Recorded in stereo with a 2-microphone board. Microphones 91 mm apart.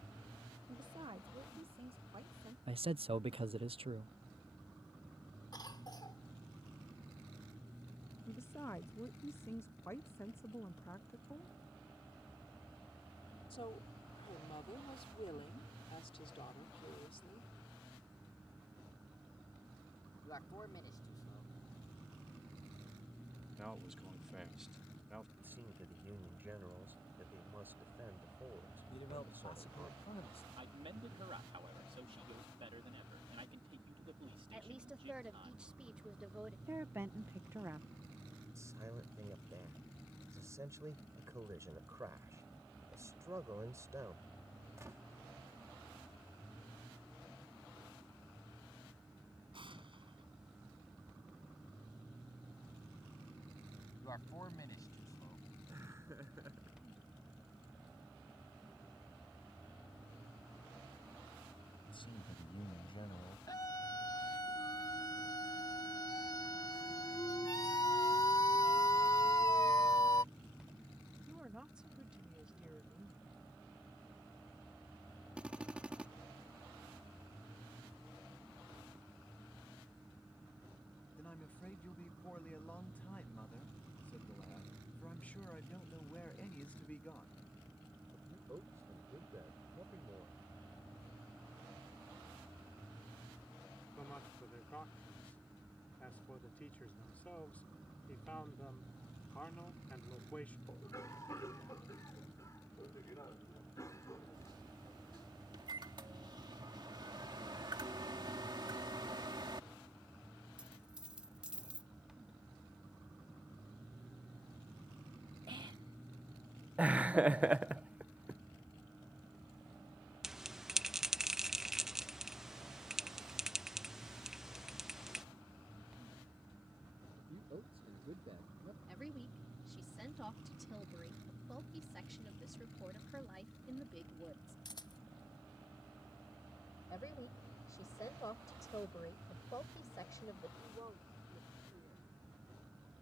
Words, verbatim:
Besides, what he sings quite simple. I said so because it is true. Besides, what he sings quite sensible and practical. So, your mother has willing? Asked his daughter curiously. You are four minutes too slow. Now it was going fast. Now it seemed to the Union generals that they must defend the forts. Need help possible first. I've mended her up, however, so she goes better than ever, and I can take you to the police station. At least a third of each speech was devoted. Sarah Benton picked her up. Silent thing up there is essentially a collision, a crash, a struggle in stone. You are four minutes too slow. It seemed that the Union general. You are not so good to me as dear of me. Then I'm afraid you'll be poorly a long time, Mother, said the lad, for I'm sure I don't know where any is to be got. A few oats and good bread, nothing more. So much for their doctrine. As for the teachers themselves, he found them carnal and loquacious. Every week, she sent off to Tilbury a bulky section of this report of her life in the big woods. Every week, she sent off to Tilbury a bulky section of the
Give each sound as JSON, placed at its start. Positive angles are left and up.
{"t": 0.7, "sound": "a woman speaking", "side_deg": -50}
{"t": 2.7, "sound": "a man speaking", "side_deg": -75}
{"t": 5.5, "sound": "a cough", "side_deg": 45}
{"t": 8.3, "sound": "a woman speaking", "side_deg": 25}
{"t": 13.5, "sound": "a woman speaking", "side_deg": 70}
{"t": 20.2, "sound": "a man speaking", "side_deg": 40}
{"t": 23.6, "sound": "a man speaking", "side_deg": -5}
{"t": 25.4, "sound": "a man speaking", "side_deg": -20}
{"t": 28.9, "sound": "a man speaking", "side_deg": 80}
{"t": 30.6, "sound": "a man speaking", "side_deg": -70}
{"t": 34.5, "sound": "a woman speaking", "side_deg": -10}
{"t": 36.6, "sound": "a woman speaking", "side_deg": -25}
{"t": 38.5, "sound": "a man speaking", "side_deg": -30}
{"t": 44.8, "sound": "a gunshot", "side_deg": -30}
{"t": 49.5, "sound": "an explosion", "side_deg": -60}
{"t": 54.0, "sound": "a man speaking", "side_deg": 35}
{"t": 55.7, "sound": "laughter", "side_deg": -30}
{"t": 61.9, "sound": "a man speaking", "side_deg": 60}
{"t": 63.5, "sound": "a scream", "side_deg": 40}
{"t": 71.3, "sound": "a woman speaking", "side_deg": -10}
{"t": 75.4, "sound": "a drill", "side_deg": -10}
{"t": 81.2, "sound": "a man speaking", "side_deg": 15}
{"t": 88.1, "sound": "a man speaking", "side_deg": -30}
{"t": 94.0, "sound": "a man speaking", "side_deg": 15}
{"t": 100.7, "sound": "a cough", "side_deg": 35}
{"t": 104.3, "sound": "a microwave", "side_deg": -50}
{"t": 110.6, "sound": "a dropped coin", "side_deg": -10}
{"t": 115.5, "sound": "whispering", "side_deg": -50}
{"t": 116.8, "sound": "laughter", "side_deg": -15}
{"t": 120.2, "sound": "a bell", "side_deg": -5}
{"t": 127.2, "sound": "a man speaking", "side_deg": -75}
{"t": 128.9, "sound": "a woman speaking", "side_deg": 0}
{"t": 134.7, "sound": "a camera shutter", "side_deg": 50}
{"t": 136.9, "sound": "a woman speaking", "side_deg": 35}
{"t": 140.6, "sound": "a woman speaking", "side_deg": -40}